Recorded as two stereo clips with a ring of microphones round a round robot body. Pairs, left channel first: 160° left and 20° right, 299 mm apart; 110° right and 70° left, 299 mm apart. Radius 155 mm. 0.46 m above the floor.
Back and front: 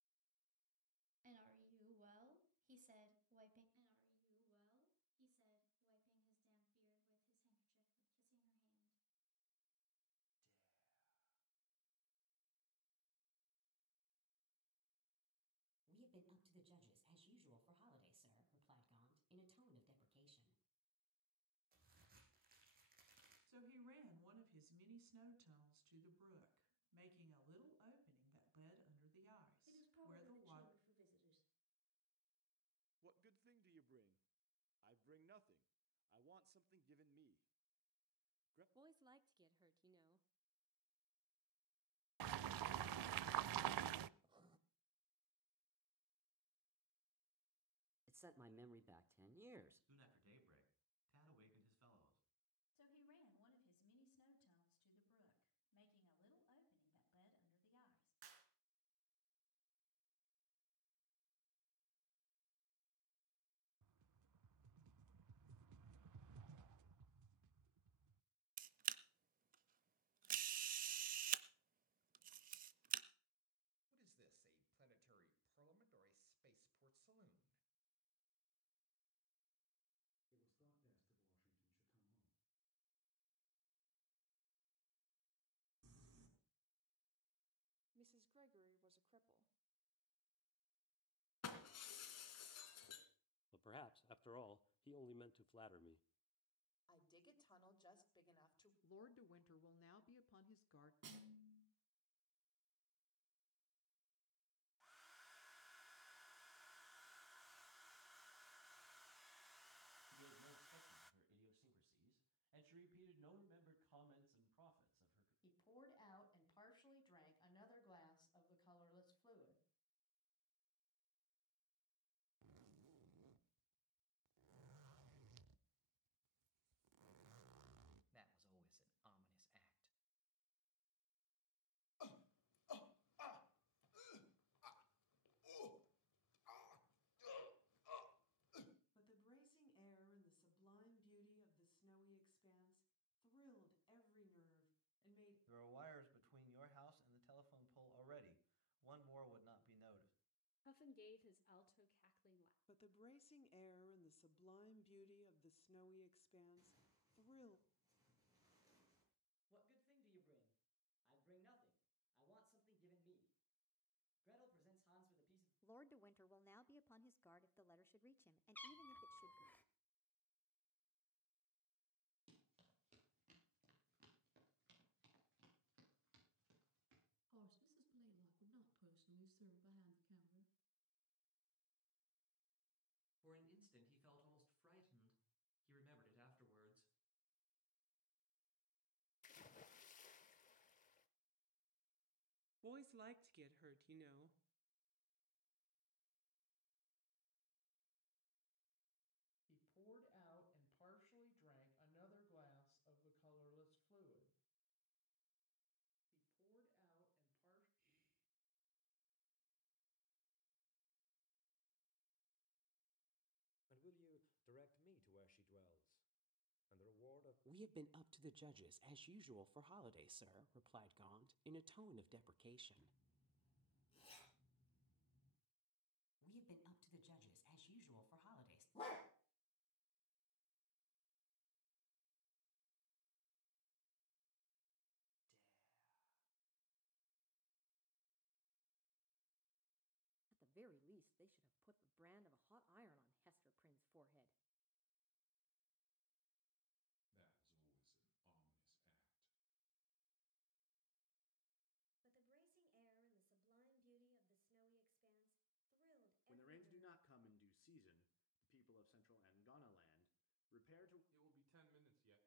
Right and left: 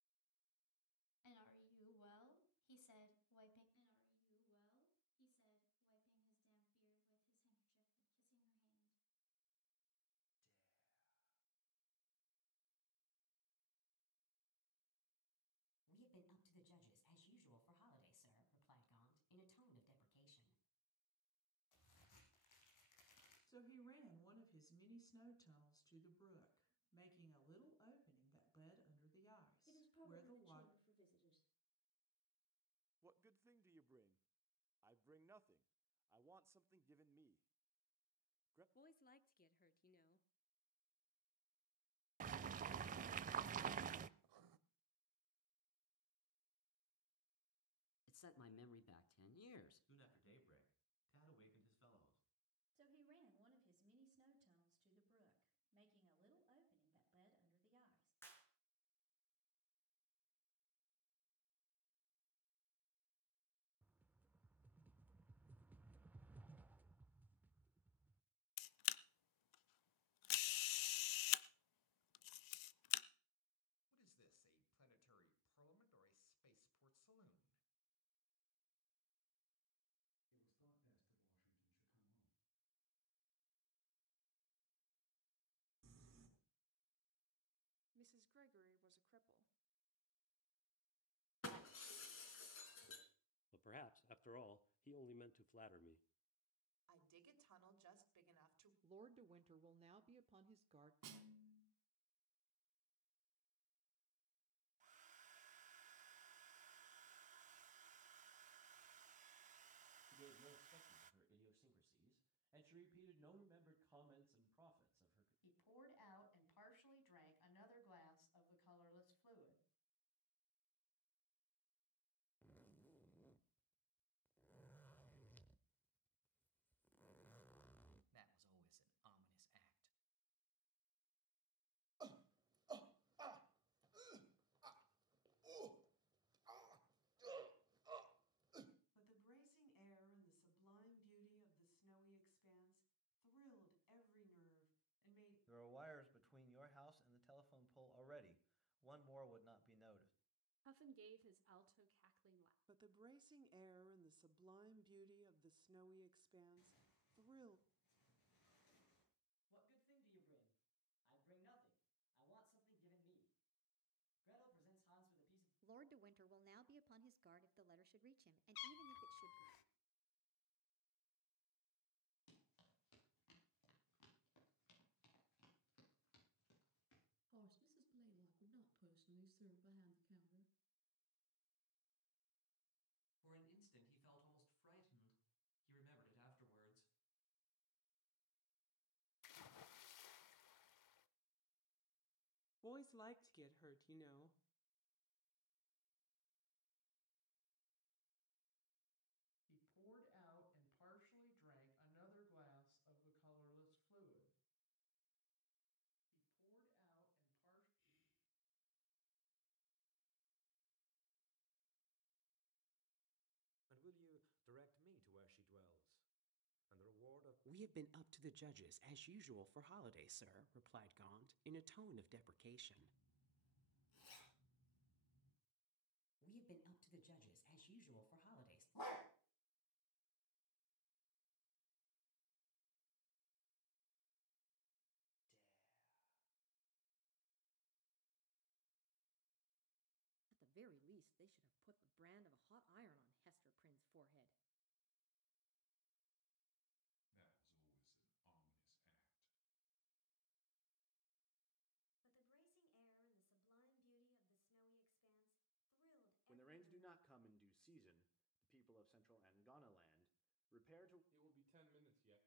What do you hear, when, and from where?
1.2 s a woman speaking: 85° right, 2.5 m
3.7 s a woman speaking: 70° right, 7 m
10.4 s whispering: 65° right, 2.5 m
15.9 s a woman speaking: 95° right, 4 m
21.7 s a crack: 85° right, 6 m
23.5 s a woman speaking: 35° right, 4.5 m
29.7 s a woman speaking: 40° right, 7 m
33.0 s a man speaking: 5° right, 0.9 m
38.8 s a woman speaking: 85° right, 0.9 m
42.2 s boiling: straight ahead, 0.6 m
44.2 s writing: 50° left, 0.9 m
48.1 s a man speaking: 100° right, 1.1 m
49.9 s a man speaking: 65° right, 5.5 m
52.8 s a woman speaking: 135° left, 3.5 m
58.2 s a clap: 30° right, 4.5 m
63.8 s a rattle: 15° right, 0.6 m
68.6 s a camera shutter: 85° right, 0.5 m
73.9 s a man speaking: 80° right, 2 m
80.3 s a man speaking: 120° right, 8 m
85.8 s crumpling: 20° left, 5 m
88.0 s a woman speaking: 40° left, 1.2 m
91.4 s breaking glass: 160° right, 3 m
93.5 s a man speaking: 145° right, 0.8 m
96.9 s a woman speaking: 85° left, 2.5 m
98.8 s a woman speaking: 130° left, 1.0 m
101.0 s a snare drum: 30° left, 3.5 m
104.8 s a hair dryer: 70° left, 0.8 m
110.1 s a man speaking: 15° right, 2.5 m
115.4 s a woman speaking: 125° right, 4 m
122.4 s a zipper: 30° right, 0.9 m
128.1 s a man speaking: 65° left, 2 m
132.0 s a shout: 145° left, 2.5 m
138.9 s a woman speaking: 130° right, 5 m
145.5 s a man speaking: 25° right, 2 m
150.7 s a woman speaking: 100° left, 1.1 m
152.7 s a woman speaking: 120° left, 1.3 m
156.6 s tearing paper: 100° right, 8 m
159.5 s a man speaking: 110° right, 9.5 m
165.6 s a woman speaking: 80° left, 1.0 m
168.6 s a cat meowing: 120° right, 0.9 m
172.3 s running footsteps: 95° right, 8.5 m; by 177.0 s 65° right, 10.5 m
177.3 s a woman speaking: 10° left, 5.5 m
183.2 s a man speaking: 110° right, 7.5 m
189.2 s a splash: 135° right, 0.7 m
192.6 s a woman speaking: 45° right, 1.0 m
199.5 s a woman speaking: 135° right, 3 m
206.1 s a woman speaking: 105° right, 7.5 m
207.8 s whispering: 75° right, 1.8 m
213.7 s a man speaking: 100° left, 1.4 m
217.4 s a woman speaking: 40° left, 0.8 m
222.8 s a zipper: 130° right, 7.5 m
226.2 s a woman speaking: 175° right, 3 m
228.8 s a dog barking: 130° right, 5 m
235.3 s whispering: 50° right, 1.9 m
240.3 s a woman speaking: 55° left, 0.8 m
247.1 s a man speaking: 95° right, 7.5 m
252.0 s a woman speaking: 80° right, 2.5 m
256.3 s a man speaking: 160° left, 1.4 m
261.1 s a man speaking: 5° left, 2 m